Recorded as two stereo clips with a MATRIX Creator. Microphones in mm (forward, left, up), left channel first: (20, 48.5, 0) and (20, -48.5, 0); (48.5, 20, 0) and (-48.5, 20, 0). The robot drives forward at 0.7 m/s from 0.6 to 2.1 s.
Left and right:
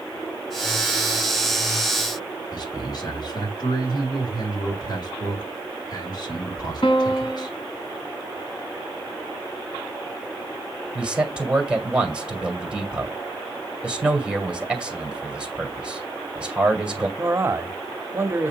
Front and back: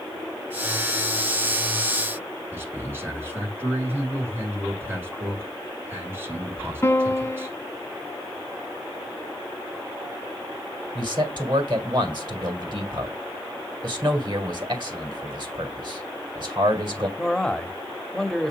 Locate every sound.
2.5 s a man speaking: 120° left, 2.5 m
6.8 s a piano: 60° left, 0.7 m
10.9 s a man speaking: 170° right, 1.8 m
17.2 s a man speaking: 80° right, 0.7 m